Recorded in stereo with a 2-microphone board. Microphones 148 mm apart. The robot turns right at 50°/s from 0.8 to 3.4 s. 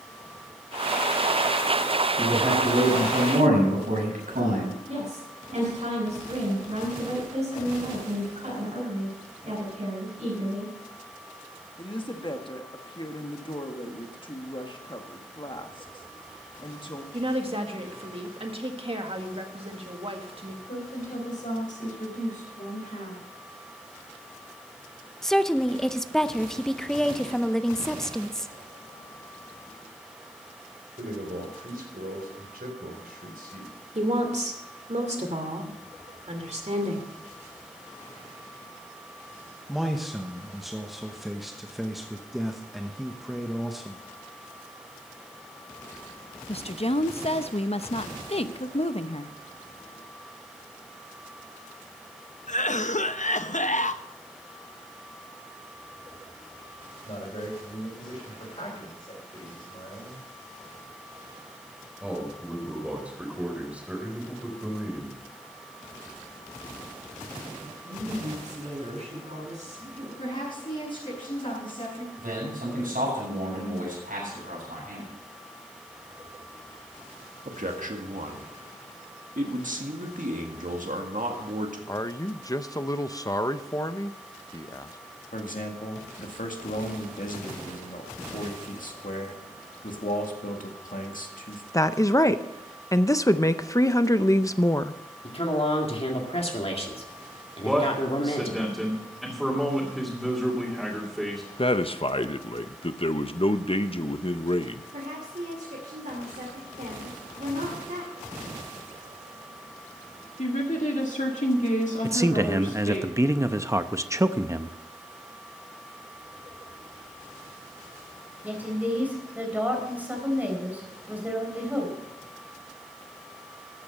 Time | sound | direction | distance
2.2 | a man speaking | 170° right | 6.5 m
4.9 | a woman speaking | 45° right (ahead or behind) | 7.5 m
11.8 | a woman speaking | 35° left (ahead or behind) | 1.4 m
17.1 | a woman speaking | 40° right (ahead or behind) | 1.7 m
20.6 | a woman speaking | 60° left (ahead or behind) | 4.5 m
25.2 | a woman speaking | 5° left (ahead or behind) | 0.6 m
31.0 | a man speaking | 85° right | 3.5 m
34.0 | a woman speaking | 50° right (ahead or behind) | 2.5 m
39.7 | a man speaking | centre (ahead or behind) | 1.0 m
46.5 | a woman speaking | 45° left (ahead or behind) | 0.7 m
52.5 | a cough | 55° left (ahead or behind) | 0.7 m
57.0 | a man speaking | 45° left (ahead or behind) | 3.5 m
62.0 | a man speaking | 10° right (ahead or behind) | 3.5 m
67.6 | a woman speaking | 50° right (ahead or behind) | 8.5 m
70.2 | a woman speaking | 35° left (ahead or behind) | 6 m
72.2 | a man speaking | 70° right (ahead or behind) | 6.5 m
77.5 | a man speaking | 65° right (ahead or behind) | 1.9 m
81.9 | a man speaking | 25° left (ahead or behind) | 0.6 m
85.3 | a man speaking | 65° left (ahead or behind) | 2 m
91.7 | a woman speaking | 20° left (ahead or behind) | 0.5 m
95.2 | a man speaking | 40° left (ahead or behind) | 2 m
97.7 | a man speaking | centre (ahead or behind) | 2.5 m
101.6 | a man speaking | 40° left (ahead or behind) | 0.7 m
104.9 | a woman speaking | 70° right (ahead or behind) | 2.5 m
110.4 | a woman speaking | 55° left (ahead or behind) | 1.8 m
112.0 | a man speaking | 20° right (ahead or behind) | 0.6 m
118.4 | a woman speaking | 10° right (ahead or behind) | 3.5 m